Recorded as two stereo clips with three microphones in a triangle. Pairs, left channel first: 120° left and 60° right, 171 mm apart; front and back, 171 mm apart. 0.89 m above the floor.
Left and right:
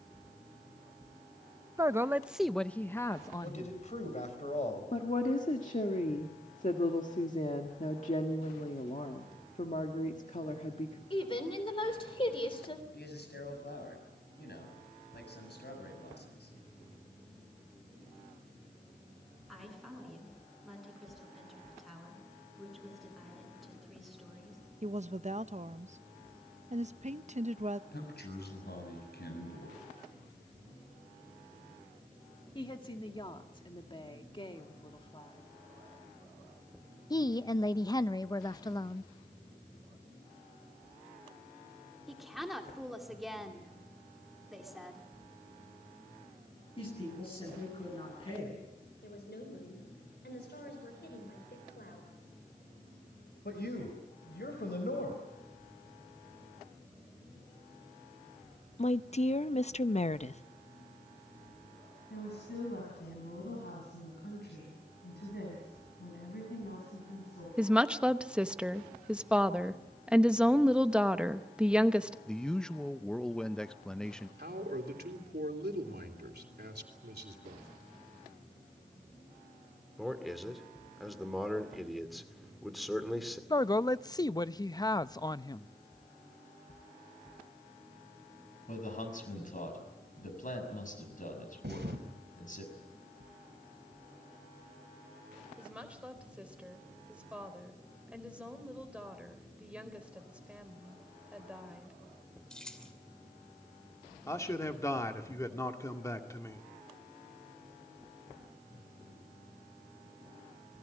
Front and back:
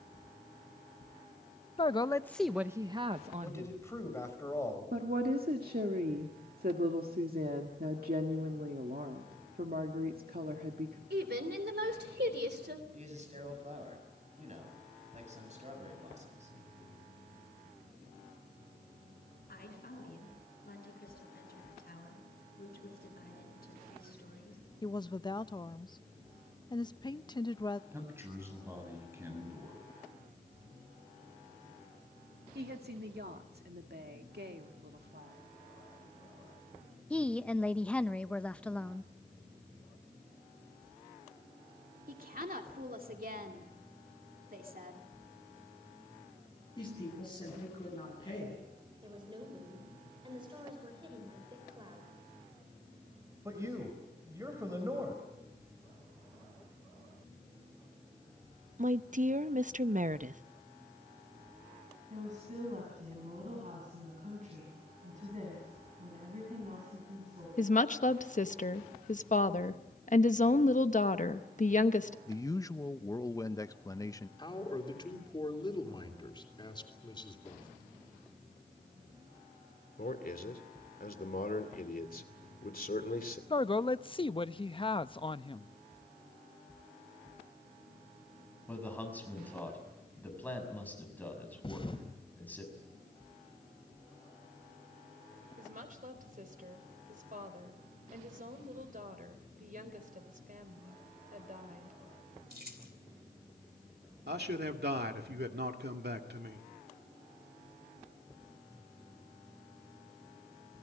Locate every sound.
1.8 s a man speaking: 5° right, 0.6 m; by 3.8 s 175° left, 0.9 m
3.4 s a man speaking: 75° left, 4.5 m
4.9 s a woman speaking: 160° left, 1.8 m
11.1 s a woman speaking: straight behind, 3 m
12.9 s a man speaking: 135° left, 6.5 m
19.5 s a woman speaking: 30° left, 9 m
24.8 s a woman speaking: 50° right, 0.7 m
27.9 s a man speaking: 105° left, 7 m
32.5 s a woman speaking: straight behind, 1.9 m
37.1 s a woman speaking: 75° left, 0.7 m
42.1 s a woman speaking: 150° right, 2.5 m
46.8 s a woman speaking: 65° left, 9 m
49.0 s a woman speaking: 120° left, 4.5 m
53.5 s a man speaking: 110° left, 3.5 m
58.8 s a woman speaking: 155° left, 0.6 m
62.1 s a woman speaking: 135° left, 6.5 m
67.6 s a woman speaking: 25° left, 1.0 m
72.3 s a man speaking: 40° left, 0.7 m
74.4 s a man speaking: 60° right, 3 m
80.0 s a man speaking: 30° left, 2.5 m
83.5 s a man speaking: 55° left, 0.6 m
88.7 s a man speaking: 80° left, 5.5 m
91.6 s a thud: 60° right, 2.5 m
95.6 s a woman speaking: 145° right, 3.5 m
102.5 s keys jangling: 155° right, 2.5 m
104.3 s a man speaking: 170° right, 2 m